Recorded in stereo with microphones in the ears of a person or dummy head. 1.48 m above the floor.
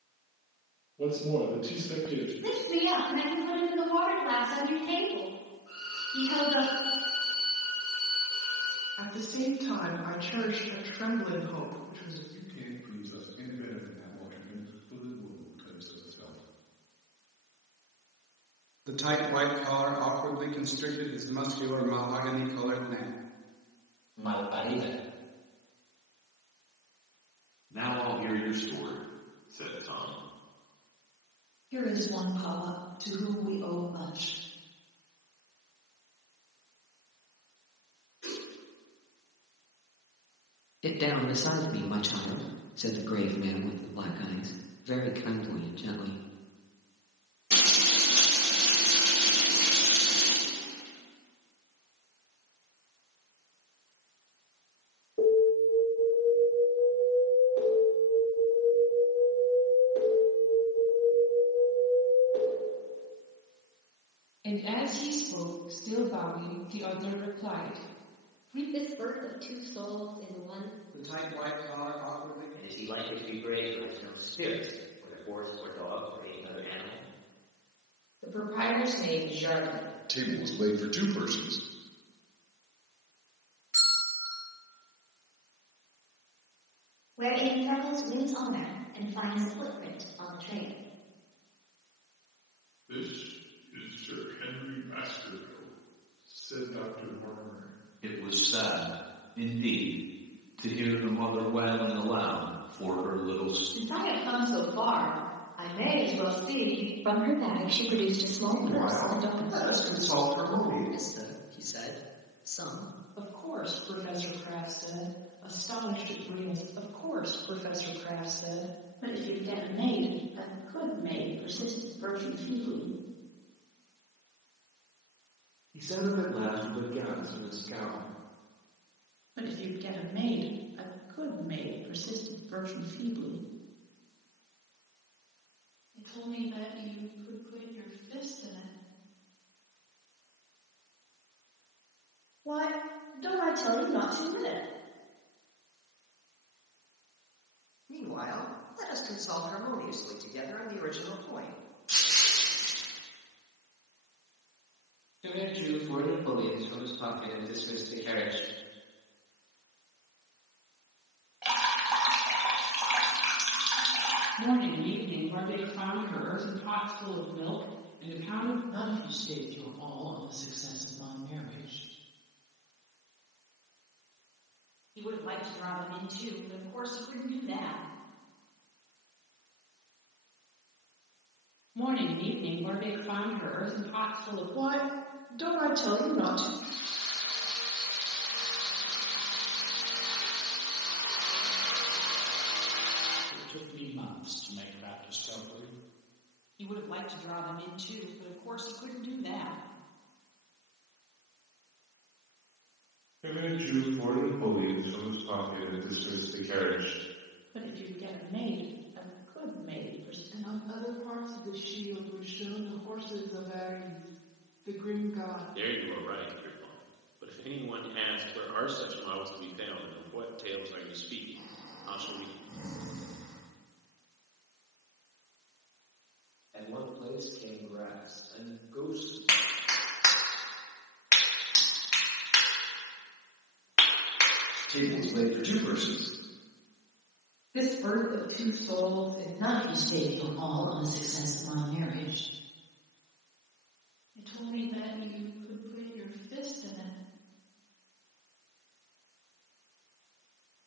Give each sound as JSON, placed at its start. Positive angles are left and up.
{"t": 1.0, "sound": "a man speaking", "side_deg": 15, "distance_m": 1.8}
{"t": 2.4, "sound": "a woman speaking", "side_deg": 50, "distance_m": 1.6}
{"t": 5.7, "sound": "a violin", "side_deg": 70, "distance_m": 1.3}
{"t": 9.0, "sound": "a woman speaking", "side_deg": 65, "distance_m": 0.8}
{"t": 12.3, "sound": "a man speaking", "side_deg": 45, "distance_m": 1.0}
{"t": 18.9, "sound": "a man speaking", "side_deg": -60, "distance_m": 0.6}
{"t": 24.2, "sound": "a man speaking", "side_deg": 75, "distance_m": 0.9}
{"t": 27.7, "sound": "a man speaking", "side_deg": 80, "distance_m": 1.5}
{"t": 31.7, "sound": "a woman speaking", "side_deg": 80, "distance_m": 1.3}
{"t": 38.2, "sound": "a whoosh", "side_deg": 55, "distance_m": 2.0}
{"t": 40.8, "sound": "a man speaking", "side_deg": 60, "distance_m": 0.6}
{"t": 47.5, "sound": "frying", "side_deg": 55, "distance_m": 1.8}
{"t": 55.2, "sound": "an alarm", "side_deg": 55, "distance_m": 1.8}
{"t": 64.4, "sound": "a woman speaking", "side_deg": 25, "distance_m": 1.2}
{"t": 68.7, "sound": "a woman speaking", "side_deg": -5, "distance_m": 0.6}
{"t": 70.9, "sound": "a man speaking", "side_deg": 30, "distance_m": 1.5}
{"t": 72.5, "sound": "a man speaking", "side_deg": 15, "distance_m": 0.9}
{"t": 78.2, "sound": "a woman speaking", "side_deg": 80, "distance_m": 1.1}
{"t": 80.1, "sound": "a man speaking", "side_deg": -20, "distance_m": 0.6}
{"t": 83.7, "sound": "a bell", "side_deg": 20, "distance_m": 1.7}
{"t": 87.2, "sound": "a woman speaking", "side_deg": 35, "distance_m": 1.4}
{"t": 92.9, "sound": "a man speaking", "side_deg": 45, "distance_m": 1.8}
{"t": 98.0, "sound": "a man speaking", "side_deg": -5, "distance_m": 0.9}
{"t": 103.7, "sound": "a woman speaking", "side_deg": 20, "distance_m": 1.0}
{"t": 107.0, "sound": "a woman speaking", "side_deg": -55, "distance_m": 0.6}
{"t": 108.5, "sound": "a man speaking", "side_deg": 50, "distance_m": 1.7}
{"t": 110.9, "sound": "a man speaking", "side_deg": 50, "distance_m": 0.6}
{"t": 113.2, "sound": "a woman speaking", "side_deg": 15, "distance_m": 1.1}
{"t": 116.8, "sound": "a woman speaking", "side_deg": -70, "distance_m": 0.7}
{"t": 119.0, "sound": "a woman speaking", "side_deg": 60, "distance_m": 1.3}
{"t": 125.7, "sound": "a man speaking", "side_deg": -10, "distance_m": 0.6}
{"t": 129.4, "sound": "a woman speaking", "side_deg": -55, "distance_m": 0.7}
{"t": 135.9, "sound": "a woman speaking", "side_deg": 60, "distance_m": 2.0}
{"t": 142.4, "sound": "a woman speaking", "side_deg": 55, "distance_m": 1.6}
{"t": 147.9, "sound": "a man speaking", "side_deg": 60, "distance_m": 0.7}
{"t": 151.9, "sound": "an explosion", "side_deg": 20, "distance_m": 2.0}
{"t": 155.2, "sound": "a man speaking", "side_deg": 70, "distance_m": 1.1}
{"t": 161.4, "sound": "dripping", "side_deg": -5, "distance_m": 0.8}
{"t": 164.4, "sound": "a woman speaking", "side_deg": 15, "distance_m": 1.9}
{"t": 168.7, "sound": "a woman speaking", "side_deg": 20, "distance_m": 1.4}
{"t": 174.9, "sound": "a woman speaking", "side_deg": 35, "distance_m": 1.5}
{"t": 181.8, "sound": "a woman speaking", "side_deg": 35, "distance_m": 0.6}
{"t": 184.5, "sound": "a woman speaking", "side_deg": -20, "distance_m": 0.5}
{"t": 186.6, "sound": "sawing", "side_deg": 80, "distance_m": 1.2}
{"t": 193.3, "sound": "a man speaking", "side_deg": 30, "distance_m": 0.7}
{"t": 196.6, "sound": "a woman speaking", "side_deg": 35, "distance_m": 0.6}
{"t": 203.2, "sound": "a man speaking", "side_deg": -20, "distance_m": 0.7}
{"t": 207.5, "sound": "a woman speaking", "side_deg": -35, "distance_m": 0.6}
{"t": 210.3, "sound": "a woman speaking", "side_deg": 20, "distance_m": 1.6}
{"t": 215.6, "sound": "a man speaking", "side_deg": -60, "distance_m": 0.6}
{"t": 221.3, "sound": "snoring", "side_deg": 15, "distance_m": 1.6}
{"t": 226.5, "sound": "a man speaking", "side_deg": 55, "distance_m": 1.9}
{"t": 229.3, "sound": "a clap", "side_deg": 50, "distance_m": 0.9}
{"t": 234.7, "sound": "a man speaking", "side_deg": 75, "distance_m": 0.9}
{"t": 237.5, "sound": "a woman speaking", "side_deg": 75, "distance_m": 1.7}
{"t": 239.4, "sound": "a woman speaking", "side_deg": 65, "distance_m": 1.8}
{"t": 244.2, "sound": "a woman speaking", "side_deg": 45, "distance_m": 1.1}